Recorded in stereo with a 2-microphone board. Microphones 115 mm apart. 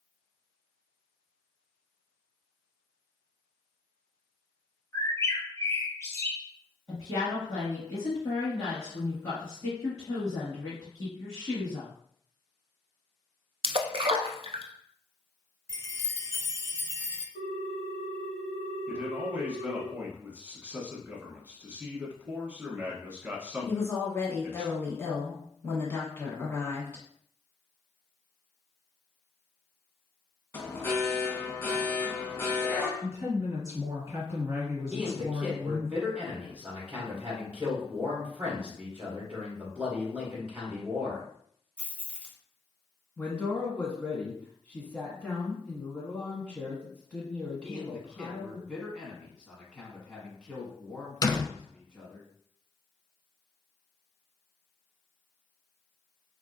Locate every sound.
4.9 s a bird: 25° left (ahead or behind), 0.8 m
6.9 s a woman speaking: 30° left (ahead or behind), 1.6 m
13.6 s a splash: 55° right (ahead or behind), 0.5 m
15.7 s a chime: 25° left (ahead or behind), 0.5 m
17.4 s a ringtone: 25° left (ahead or behind), 1.3 m
18.9 s a man speaking: 15° right (ahead or behind), 1.0 m
23.7 s a woman speaking: 20° left (ahead or behind), 1.4 m
30.5 s an alarm: 20° left (ahead or behind), 1.1 m
33.0 s a woman speaking: 30° right (ahead or behind), 1.5 m
34.9 s a man speaking: 15° right (ahead or behind), 1.6 m
41.8 s keys jangling: 10° left (ahead or behind), 0.8 m
43.2 s a man speaking: 15° left (ahead or behind), 1.2 m
47.6 s a man speaking: 10° left (ahead or behind), 1.3 m
51.2 s a door slam: 35° left (ahead or behind), 0.9 m